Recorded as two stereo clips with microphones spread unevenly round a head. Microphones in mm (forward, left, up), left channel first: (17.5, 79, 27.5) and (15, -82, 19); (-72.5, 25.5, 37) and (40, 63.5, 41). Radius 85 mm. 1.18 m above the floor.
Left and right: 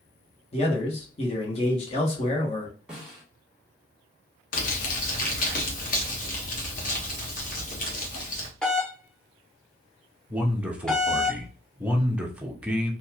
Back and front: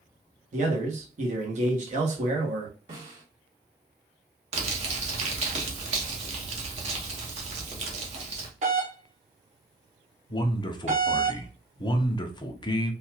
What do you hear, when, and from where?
0.5 s a man speaking: 35° left, 1.3 m
2.9 s a snare drum: 5° right, 2 m
4.5 s crumpling: 50° left, 1.2 m
8.6 s a doorbell: straight ahead, 1.0 m
10.3 s a man speaking: 165° right, 0.6 m